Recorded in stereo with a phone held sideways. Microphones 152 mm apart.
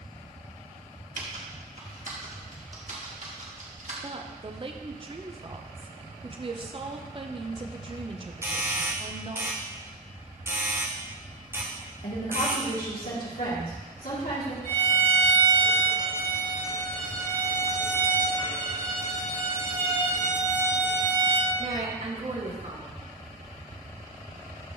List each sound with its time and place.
1.2 s typing on a keyboard: 55° right (ahead or behind), 1.5 m
4.0 s a woman speaking: 35° right (ahead or behind), 0.7 m
8.4 s a doorbell: 15° right (ahead or behind), 1.0 m
12.0 s a woman speaking: 70° left (ahead or behind), 2.5 m
14.6 s a violin: 80° right, 3.5 m
21.6 s a woman speaking: 50° right (ahead or behind), 1.4 m